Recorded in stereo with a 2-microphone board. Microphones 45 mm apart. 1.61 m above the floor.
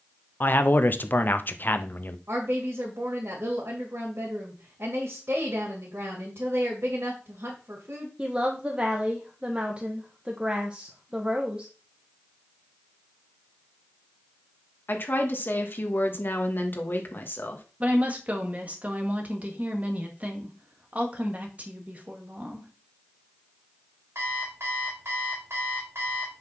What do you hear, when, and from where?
0.4 s a man speaking: 50° left (ahead or behind), 0.8 m
2.3 s a woman speaking: 70° right (ahead or behind), 2.5 m
8.2 s a woman speaking: 25° right (ahead or behind), 1.2 m
14.9 s a woman speaking: 50° left (ahead or behind), 1.5 m
17.8 s a woman speaking: 35° right (ahead or behind), 1.9 m
24.1 s an alarm clock: 70° right (ahead or behind), 3 m